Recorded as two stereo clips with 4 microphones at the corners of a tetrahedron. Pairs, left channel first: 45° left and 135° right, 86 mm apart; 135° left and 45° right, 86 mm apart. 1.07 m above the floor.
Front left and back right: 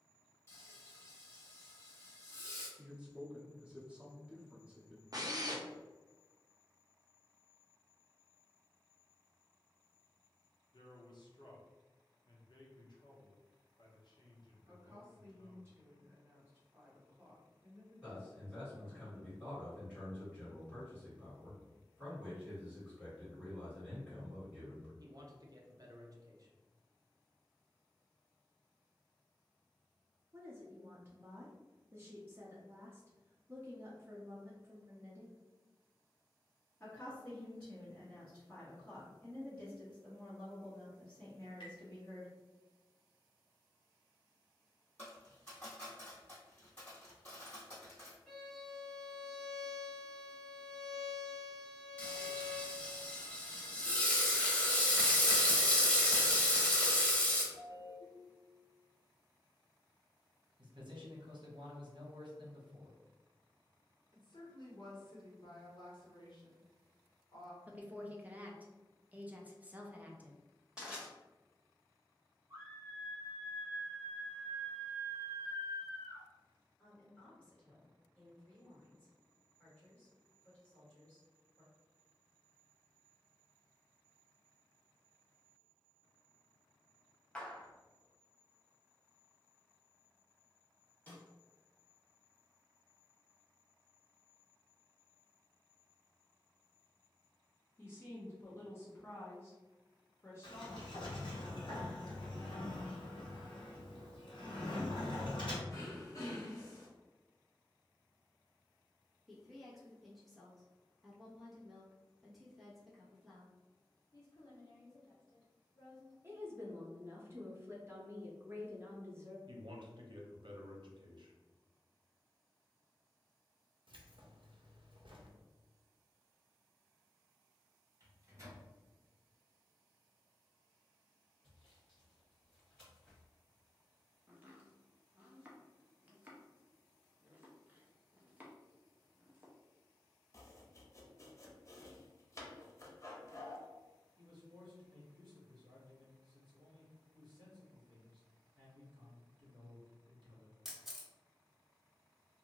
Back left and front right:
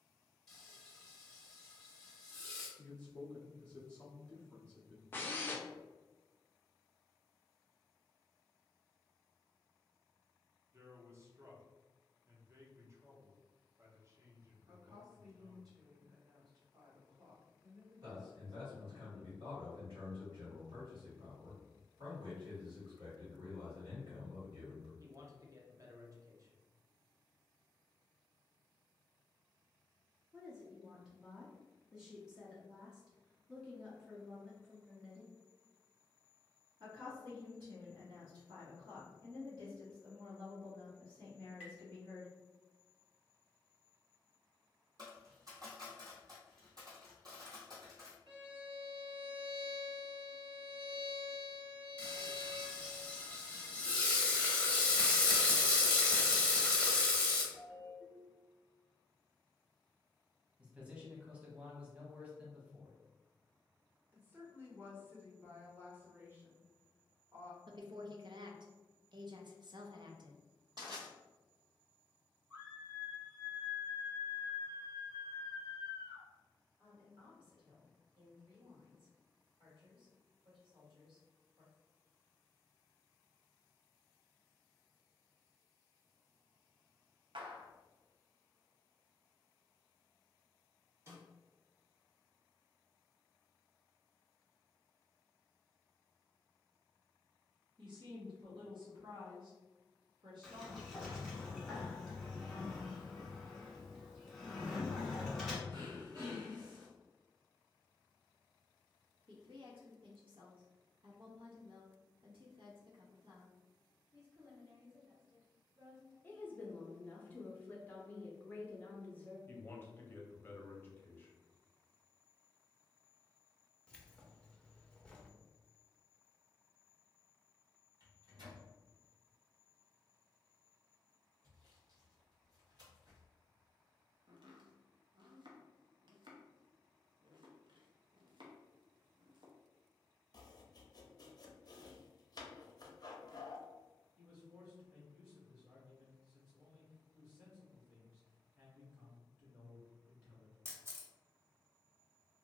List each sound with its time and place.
0.5 s frying: 55° left, 1.0 m
2.8 s a man speaking: 170° left, 0.6 m
5.1 s a drill: 165° right, 0.5 m
10.7 s a man speaking: 10° left, 0.8 m
14.7 s a woman speaking: 80° right, 1.3 m
18.0 s a man speaking: 35° right, 1.7 m
25.0 s a man speaking: 90° right, 0.6 m
30.3 s a woman speaking: 120° right, 0.5 m
36.8 s a woman speaking: 30° right, 1.4 m
41.6 s tapping: 25° left, 1.4 m
45.0 s a dropped coin: 25° right, 1.7 m
48.3 s a violin: 35° right, 1.1 m
52.0 s frying: 90° left, 0.9 m
57.5 s a ringtone: 35° left, 0.8 m
60.6 s a man speaking: 120° right, 1.0 m
64.1 s a woman speaking: 20° left, 1.2 m
67.7 s a woman speaking: 65° right, 0.5 m
70.8 s crushing: 55° right, 1.3 m
72.5 s a scream: 90° right, 0.9 m
76.8 s a woman speaking: 30° right, 1.8 m
87.3 s a clap: 35° right, 0.6 m
91.1 s a snare drum: 10° right, 1.1 m
97.8 s a woman speaking: 20° right, 0.8 m
100.4 s a sliding door: 45° left, 1.2 m
105.7 s throat clearing: 10° right, 1.4 m
109.3 s a woman speaking: 45° right, 1.0 m
114.1 s a woman speaking: 5° left, 0.8 m
116.2 s a woman speaking: 175° right, 0.7 m
119.5 s a man speaking: 160° right, 0.6 m
123.9 s keys jangling: 145° right, 0.5 m
128.0 s a microwave: 80° right, 1.0 m
131.4 s sawing: 35° right, 1.3 m
134.3 s chopping: 65° right, 0.6 m
140.3 s chopping: 95° left, 0.5 m
144.2 s a man speaking: 100° right, 1.3 m
150.7 s a camera shutter: 55° right, 0.6 m